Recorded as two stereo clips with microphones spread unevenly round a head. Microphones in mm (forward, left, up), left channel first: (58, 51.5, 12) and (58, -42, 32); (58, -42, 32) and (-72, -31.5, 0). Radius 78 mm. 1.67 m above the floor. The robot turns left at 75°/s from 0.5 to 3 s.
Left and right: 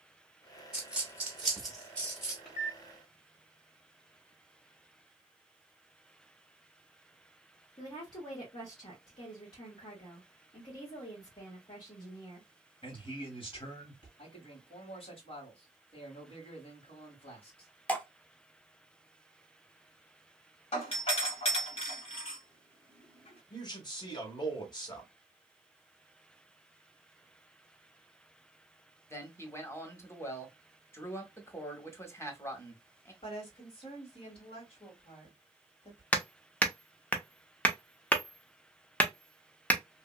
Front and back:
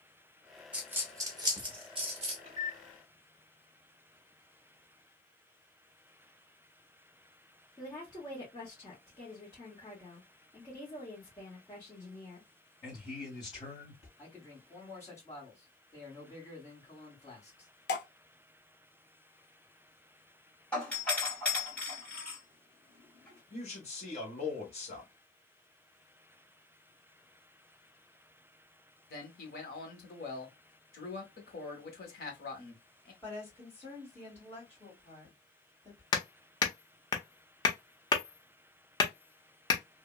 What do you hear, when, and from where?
0.7 s a dropped coin: 85° right, 1.0 m; by 2.4 s 155° left, 1.0 m
2.5 s a microwave: 110° left, 2.5 m; by 2.8 s 85° left, 2.5 m
7.8 s a woman speaking: 60° left, 1.4 m
12.8 s a man speaking: 60° left, 2 m
14.2 s a man speaking: 70° left, 2 m
17.9 s dripping: 15° left, 0.9 m
20.7 s a doorbell: 80° left, 2 m
23.5 s a man speaking: 50° left, 1.7 m
29.1 s a man speaking: 30° left, 1.3 m
33.2 s a woman speaking: 70° left, 2 m
36.1 s hammering: 5° left, 0.7 m